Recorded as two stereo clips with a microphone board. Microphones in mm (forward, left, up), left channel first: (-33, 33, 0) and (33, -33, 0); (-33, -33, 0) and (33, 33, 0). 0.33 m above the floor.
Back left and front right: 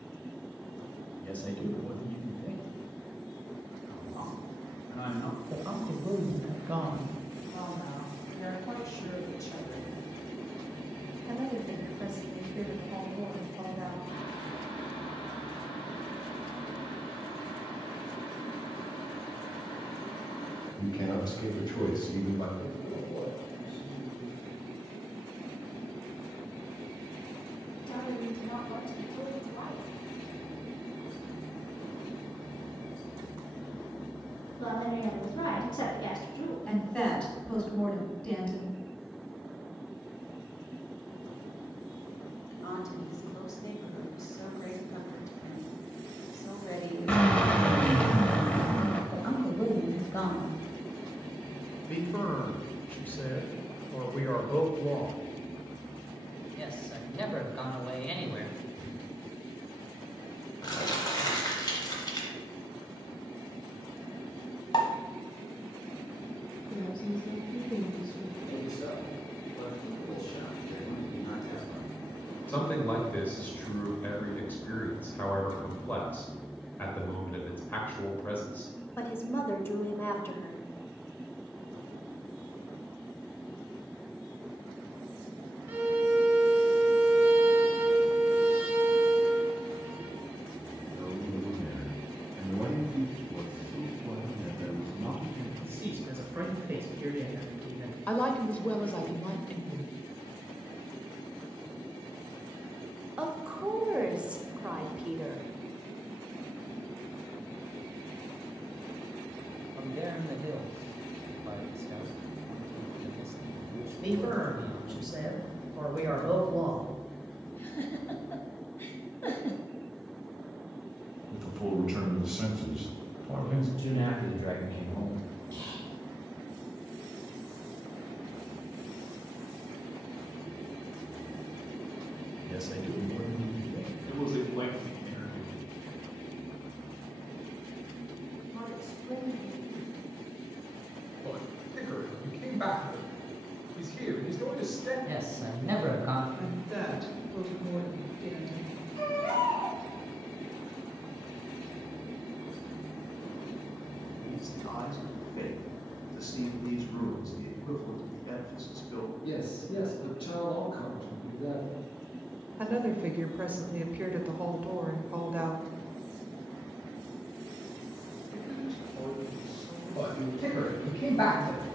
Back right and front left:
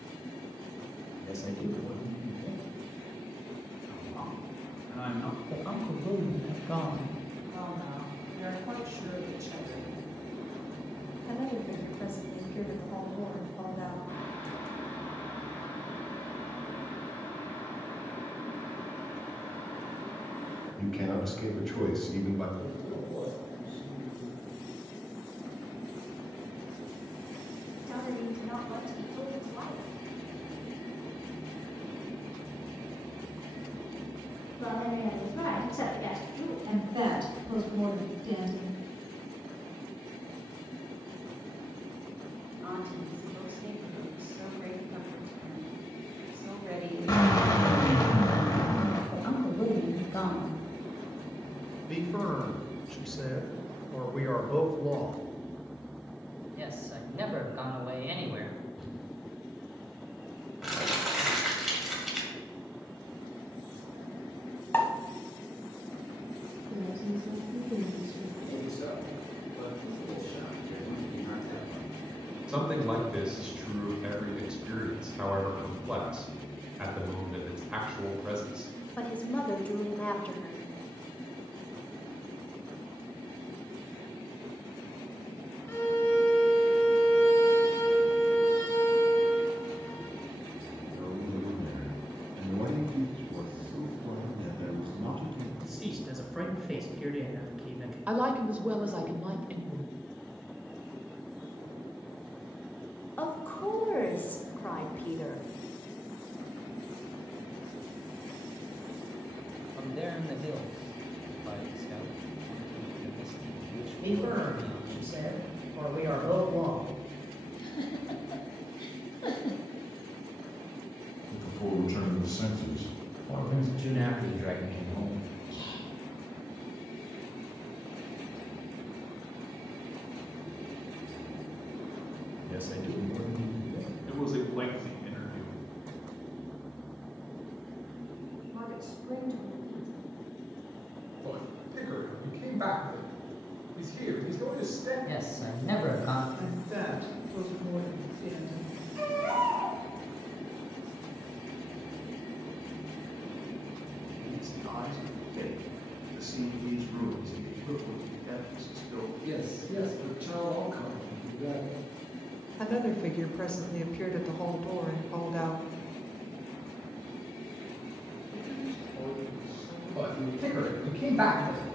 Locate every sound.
1.2 s a man speaking: 160° right, 1.5 m
3.9 s a man speaking: 160° left, 1.4 m
5.5 s a woman speaking: 75° right, 1.1 m
7.5 s a woman speaking: 95° left, 1.8 m
11.3 s a woman speaking: 105° right, 1.3 m
14.1 s boiling: 160° left, 2.0 m
20.8 s a man speaking: 140° left, 2 m
22.6 s a man speaking: 175° left, 2 m
27.9 s a woman speaking: 125° left, 2.5 m
34.6 s a woman speaking: 170° left, 3 m
36.7 s a woman speaking: 60° left, 2.5 m
42.5 s a woman speaking: 105° left, 1.7 m
47.1 s a drill: 155° right, 0.9 m
49.1 s a woman speaking: 175° right, 1.7 m
51.9 s a man speaking: 150° left, 0.9 m
56.6 s a man speaking: 70° left, 1.1 m
58.8 s crumpling: 135° left, 1.7 m
64.7 s a pop: 160° left, 0.9 m
66.7 s a woman speaking: 110° left, 3.5 m
68.4 s a man speaking: straight behind, 2.5 m
72.5 s a man speaking: 110° left, 1.2 m
79.0 s a woman speaking: 170° left, 1.0 m
85.7 s a violin: 95° right, 0.8 m
90.9 s a man speaking: 25° left, 2.5 m
95.6 s a man speaking: 40° right, 1.6 m
98.1 s a woman speaking: 90° left, 0.8 m
103.2 s a woman speaking: 100° right, 0.9 m
109.8 s a man speaking: 35° right, 1.0 m
114.0 s a man speaking: 35° left, 1.6 m
117.5 s a giggle: 160° right, 0.9 m
121.3 s a man speaking: 125° right, 1.9 m
123.8 s a man speaking: 130° left, 3.5 m
125.5 s whispering: 165° right, 3 m
132.5 s a man speaking: 30° left, 1.2 m
134.1 s a man speaking: 150° left, 2.5 m
138.5 s a woman speaking: 80° left, 2.5 m
141.2 s a man speaking: 45° left, 1.8 m
145.1 s a man speaking: 90° right, 1.3 m
146.4 s a woman speaking: 45° left, 1.5 m
148.9 s a baby crying: 115° left, 3 m
154.1 s a man speaking: 90° left, 2 m
159.2 s a man speaking: 120° left, 3.5 m
162.6 s a woman speaking: 75° right, 0.9 m
168.3 s a man speaking: 135° right, 1.5 m
169.9 s a man speaking: 120° left, 1.7 m